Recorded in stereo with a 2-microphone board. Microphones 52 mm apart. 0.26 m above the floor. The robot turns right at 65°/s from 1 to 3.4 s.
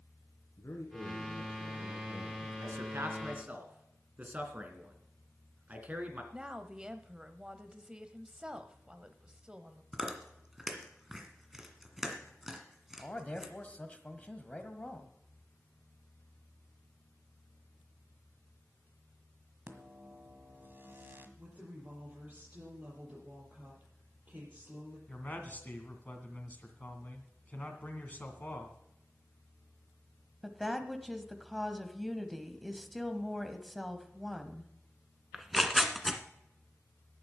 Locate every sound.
0.6 s a man speaking: 105° left, 2.5 m; by 2.5 s 155° right, 2.5 m
2.6 s a man speaking: 65° right (ahead or behind), 2.5 m; by 6.2 s 30° right (ahead or behind), 2.5 m
6.3 s a woman speaking: 15° right (ahead or behind), 1.0 m
9.9 s chewing: 10° right (ahead or behind), 1.8 m
13.0 s a man speaking: 25° left (ahead or behind), 1.4 m
19.7 s a microwave: 40° right (ahead or behind), 1.4 m
21.4 s a woman speaking: 35° right (ahead or behind), 6 m
25.1 s a man speaking: 35° left (ahead or behind), 2 m
30.4 s a woman speaking: centre (ahead or behind), 1.3 m
35.3 s tearing paper: 5° right (ahead or behind), 1.1 m